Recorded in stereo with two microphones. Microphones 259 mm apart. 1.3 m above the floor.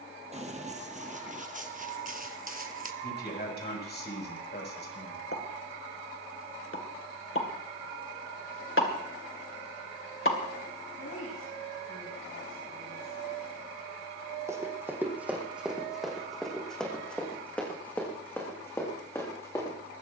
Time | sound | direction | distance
0.3 | running footsteps | 25° right (ahead or behind) | 2 m
3.0 | a man speaking | 40° left (ahead or behind) | 7 m
5.3 | a pop | 50° left (ahead or behind) | 2.5 m
11.0 | a woman speaking | 45° left (ahead or behind) | 10 m
14.5 | running footsteps | 10° right (ahead or behind) | 3.5 m